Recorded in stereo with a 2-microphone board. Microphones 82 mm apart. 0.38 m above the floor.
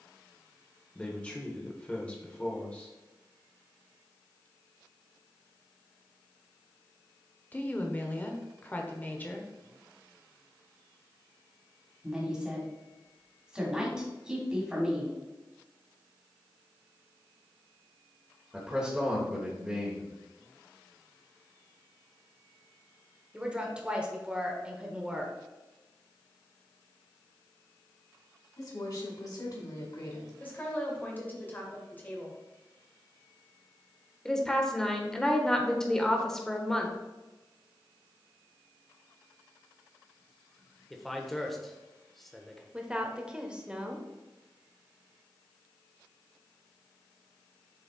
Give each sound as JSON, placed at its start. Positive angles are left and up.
{"t": 0.9, "sound": "a man speaking", "side_deg": 15, "distance_m": 1.1}
{"t": 7.5, "sound": "a woman speaking", "side_deg": 20, "distance_m": 0.9}
{"t": 12.0, "sound": "a woman speaking", "side_deg": -10, "distance_m": 2.0}
{"t": 18.5, "sound": "a man speaking", "side_deg": -10, "distance_m": 1.2}
{"t": 23.3, "sound": "a woman speaking", "side_deg": -15, "distance_m": 1.1}
{"t": 28.6, "sound": "a woman speaking", "side_deg": 55, "distance_m": 2.5}
{"t": 30.4, "sound": "a woman speaking", "side_deg": 20, "distance_m": 1.6}
{"t": 34.2, "sound": "a woman speaking", "side_deg": 5, "distance_m": 1.0}
{"t": 40.9, "sound": "a man speaking", "side_deg": 0, "distance_m": 0.9}
{"t": 42.7, "sound": "a woman speaking", "side_deg": -10, "distance_m": 0.9}